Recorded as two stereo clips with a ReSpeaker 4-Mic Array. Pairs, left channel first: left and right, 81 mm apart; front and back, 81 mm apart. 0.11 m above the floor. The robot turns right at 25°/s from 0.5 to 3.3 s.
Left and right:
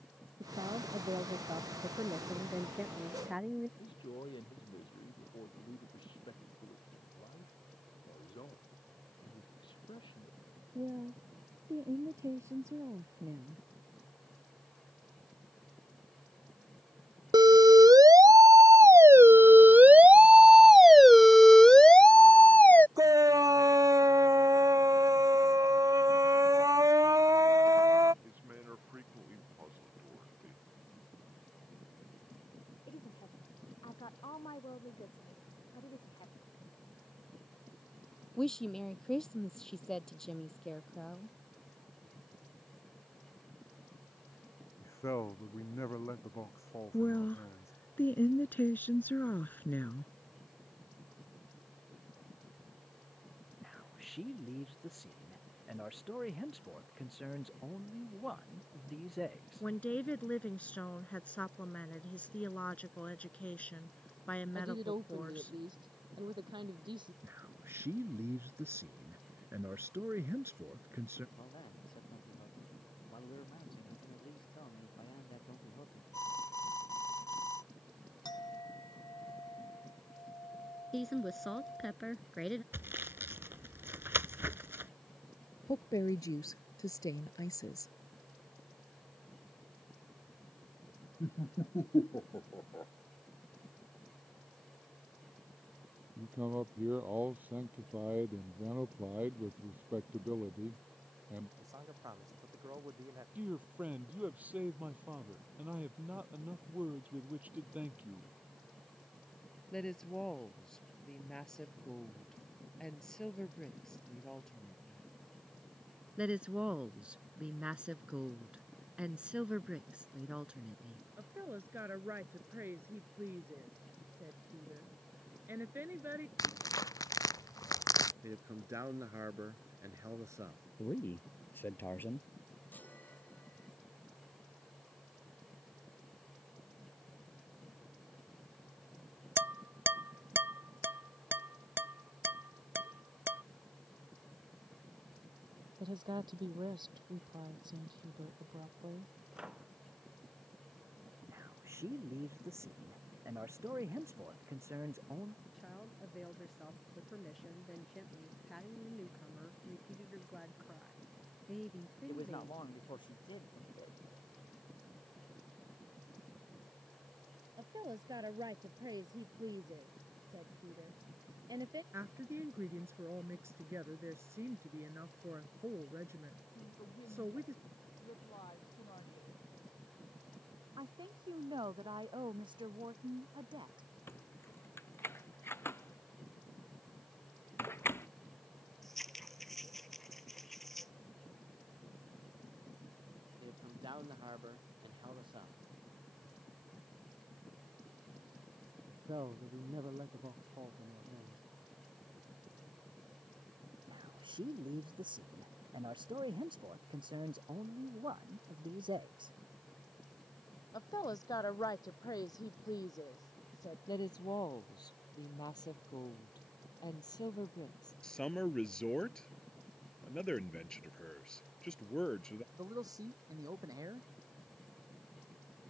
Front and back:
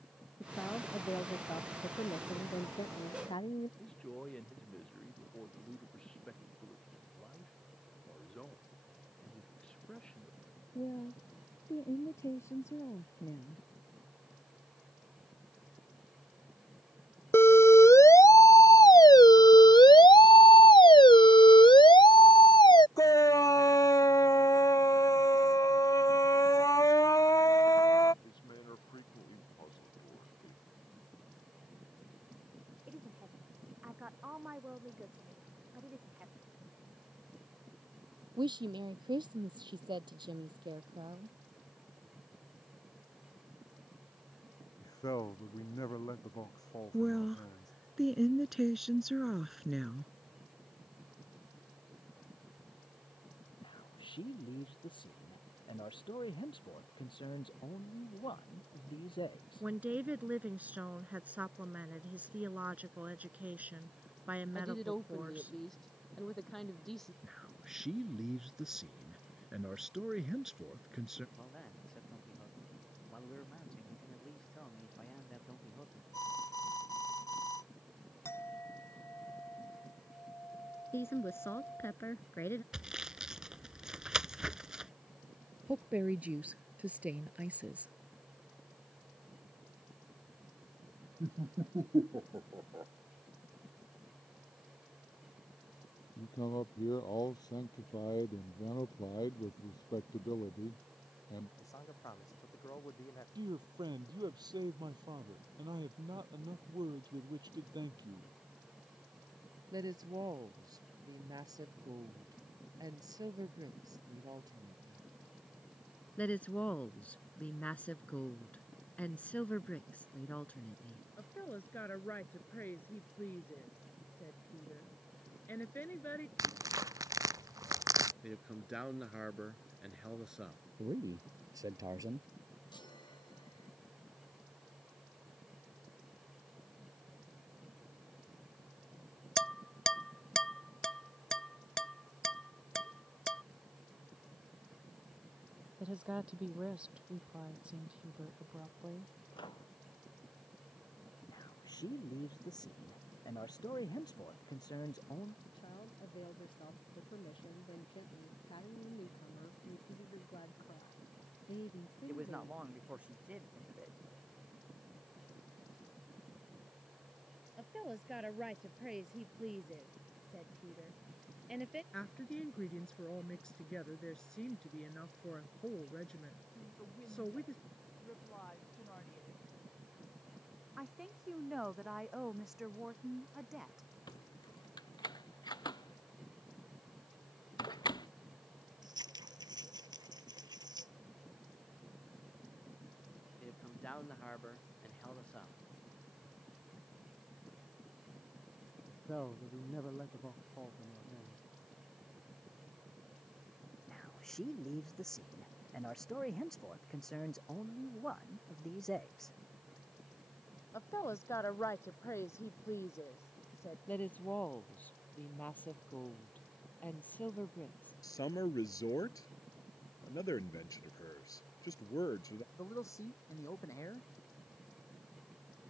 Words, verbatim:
He found a velvet top coconut and then gently patting it with joy and his misery before the leader respectfully replied, Pardon, with an expression of Well, the invitations are off now. Wish you Merry Christmas, she said to Jimmy Scarecrow. We fell, but we never let the box fall from well, our hands. The invitations are off now. Now she leaves the scene, and our story henceforth concerns only one of these eggs. When David Livingstone had supplemented his theological education by a medical course, and with a kind of decent. Now she leaves the scene, and our story henceforth concerns. Well then, said Don Quixote, while we were mounting, we can at least tell me if I am that Don Quixote. Seasoned with salt, pepper, grated pokeberry juice to stain ices. You come up here all sanctified and vanoplied with respectability, and the song of promise that the girl would be an dear friend, you have saved my father, and I have not enough words with which to thank you. Let its walls be massive gold, and silver bricks meet alternately. Let its walls be massive gold, and silver bricks laid alternately. A fellow's got a right to praise he pleases, said Peter. And if anybody... They have come down the harbor and held us up. We, said Tarzan. It has got to be risked, replied Saint Hubert abruptly. Now she leaves the scene, and our story henceforth concerns only... The child availed herself of the permission, then gently patting the newcomer, repeated her glad cry. Baby, baby. It was not long before she did look big. A fellow's got a right to praise he pleases, said Peter. And if it... After the ingredients were all mixed together, there seemed to be enough for a whole regiment. So we just... replied Thénardier. I think you know that I owe Mister Wharton a debt. They have come down the harbor and held us up. So that we never let the box fall from our hands. Now she leaves the scene, and our story henceforth concerns only one of these eggs. A fellow's got a right to praise he pleases, said. Let its walls be massive gold, and silver bricks. Summer resort? Another invention of hers. Just words without... The little seat in the open air?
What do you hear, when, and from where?
0.4 s a woman speaking: 75° right; by 3.7 s 5° right
3.8 s a man speaking: 80° left
10.8 s a woman speaking: 45° right
17.3 s a siren: 60° right; by 22.9 s 20° left
23.0 s a shout: 45° right
28.2 s a man speaking: 20° right
32.9 s a woman speaking: 105° left
38.4 s a woman speaking: 175° left
44.8 s a man speaking: 40° left
46.9 s a woman speaking: 100° left
53.6 s a man speaking: straight ahead
59.6 s a woman speaking: 140° left
64.5 s a woman speaking: 85° right
67.2 s a man speaking: 100° right
71.4 s a man speaking: 80° left
76.1 s an alarm: 40° left
78.2 s a clink: 60° left
80.9 s a woman speaking: 5° left
82.7 s sawing: 105° right
85.7 s a woman speaking: 110° left
91.2 s laughter: 140° left
96.2 s a man speaking: 25° right
101.6 s a man speaking: 45° right
103.3 s a man speaking: 160° right
109.7 s a woman speaking: 170° left
116.2 s a woman speaking: 40° right
121.2 s a woman speaking: 50° right
126.4 s tearing paper: 135° left
128.2 s a man speaking: 100° right
130.8 s a man speaking: 150° left
132.7 s a chime: 20° left
139.4 s dishes clattering: 75° right
145.8 s a woman speaking: 105° right
149.3 s a microwave: 10° right
151.3 s a man speaking: 35° right
155.4 s a woman speaking: straight ahead
162.1 s a man speaking: 105° left
167.6 s a woman speaking: 95° right
171.9 s a woman speaking: 75° right
176.6 s a woman speaking: 75° left
180.8 s a woman speaking: 95° right
184.1 s keys jangling: 30° left
188.8 s scissors: 175° left
193.4 s a man speaking: 75° right
198.9 s a man speaking: 85° right
203.9 s a man speaking: 85° right
210.7 s a woman speaking: 55° left
213.9 s a woman speaking: 70° left
218.0 s a man speaking: 10° left
222.5 s a man speaking: 50° right